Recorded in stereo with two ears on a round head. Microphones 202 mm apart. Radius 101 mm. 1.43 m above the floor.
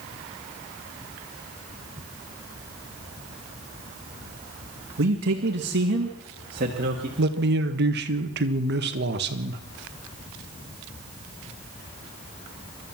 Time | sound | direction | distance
5.0 | a man speaking | 65° right (ahead or behind) | 1.9 m
7.2 | a man speaking | 50° right (ahead or behind) | 1.6 m